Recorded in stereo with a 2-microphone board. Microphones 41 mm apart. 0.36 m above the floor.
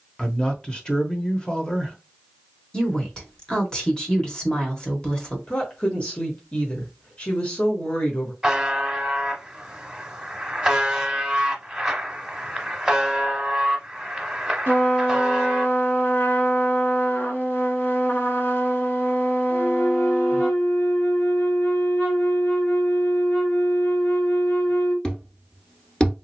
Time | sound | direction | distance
0.2 | a man speaking | 20° left (ahead or behind) | 0.9 m
2.7 | a woman speaking | 20° left (ahead or behind) | 1.1 m
5.5 | a woman speaking | 30° left (ahead or behind) | 1.1 m
8.4 | a buzzer | 15° right (ahead or behind) | 0.9 m
14.7 | a trumpet | 60° left (ahead or behind) | 1.1 m
19.5 | a flute | 20° left (ahead or behind) | 1.5 m
25.0 | a thud | 25° left (ahead or behind) | 1.0 m